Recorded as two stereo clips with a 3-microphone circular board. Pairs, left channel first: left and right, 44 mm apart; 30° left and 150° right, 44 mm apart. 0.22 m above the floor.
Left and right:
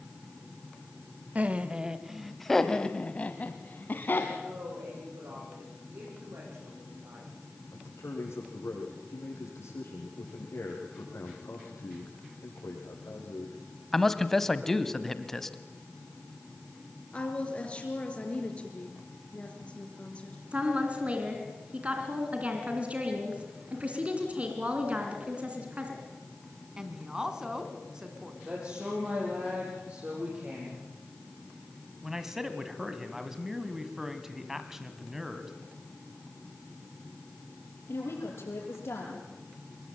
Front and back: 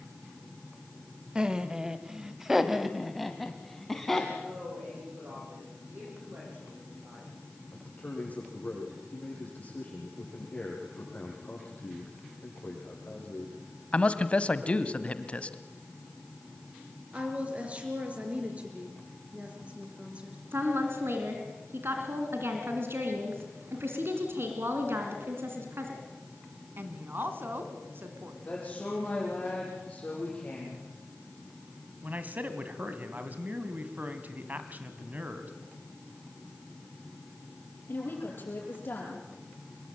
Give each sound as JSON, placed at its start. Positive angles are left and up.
{"t": 1.4, "sound": "laughter", "azimuth_deg": -90, "distance_m": 1.2}
{"t": 4.4, "sound": "a woman speaking", "azimuth_deg": -100, "distance_m": 10.0}
{"t": 7.7, "sound": "a man speaking", "azimuth_deg": 85, "distance_m": 7.5}
{"t": 13.9, "sound": "a man speaking", "azimuth_deg": 20, "distance_m": 1.0}
{"t": 17.1, "sound": "a woman speaking", "azimuth_deg": 155, "distance_m": 4.5}
{"t": 20.5, "sound": "a woman speaking", "azimuth_deg": -145, "distance_m": 3.0}
{"t": 26.8, "sound": "a woman speaking", "azimuth_deg": -160, "distance_m": 2.5}
{"t": 28.4, "sound": "a woman speaking", "azimuth_deg": -35, "distance_m": 7.0}
{"t": 32.0, "sound": "a man speaking", "azimuth_deg": -165, "distance_m": 2.0}
{"t": 37.9, "sound": "a woman speaking", "azimuth_deg": 75, "distance_m": 8.5}